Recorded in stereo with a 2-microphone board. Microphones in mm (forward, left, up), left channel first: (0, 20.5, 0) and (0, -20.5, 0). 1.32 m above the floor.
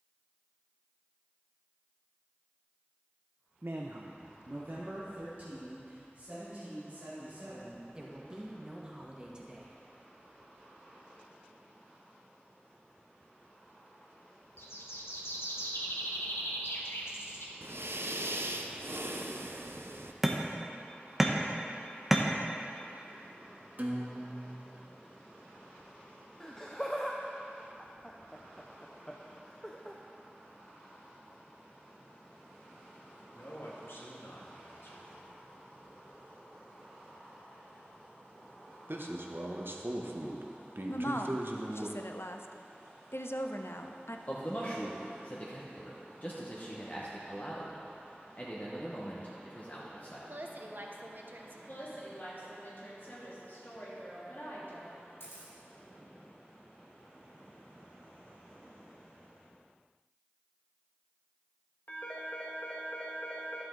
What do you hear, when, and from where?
3.6 s a man speaking: 70° right (ahead or behind), 0.5 m; by 7.8 s 30° right (ahead or behind), 3 m
8.0 s a woman speaking: 20° right (ahead or behind), 1.5 m
14.6 s a bird: 75° left (ahead or behind), 1.0 m
17.6 s breathing: 75° right (ahead or behind), 0.5 m
20.2 s hammering: 5° right (ahead or behind), 0.8 m
23.8 s a guitar: 45° right (ahead or behind), 1.0 m
26.4 s laughter: 10° left (ahead or behind), 0.6 m
33.3 s a man speaking: 70° left (ahead or behind), 1.7 m
38.9 s a man speaking: 60° right (ahead or behind), 0.9 m
40.9 s a woman speaking: 80° left, 0.6 m
44.3 s a man speaking: 40° left (ahead or behind), 1.1 m
50.3 s a woman speaking: 55° right (ahead or behind), 0.9 m
51.7 s a woman speaking: 55° left (ahead or behind), 3 m
55.2 s a camera shutter: 70° left (ahead or behind), 3.5 m
61.9 s a phone ringing: 45° left (ahead or behind), 1.4 m